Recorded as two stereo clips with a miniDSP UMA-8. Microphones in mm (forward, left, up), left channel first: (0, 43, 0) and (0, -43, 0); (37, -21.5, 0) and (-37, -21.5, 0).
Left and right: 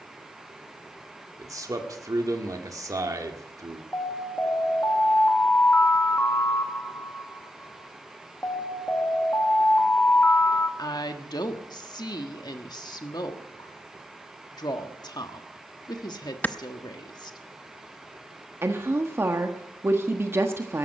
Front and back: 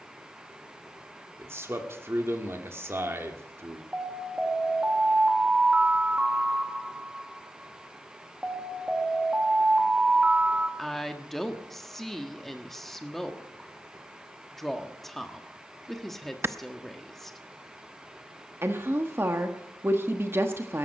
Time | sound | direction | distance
1.4 | a man speaking | 130° right | 2.0 m
3.9 | an alarm | 125° left | 1.5 m
10.8 | a woman speaking | 85° left | 1.4 m
16.4 | a clap | 150° left | 0.7 m
18.6 | a woman speaking | 140° right | 1.2 m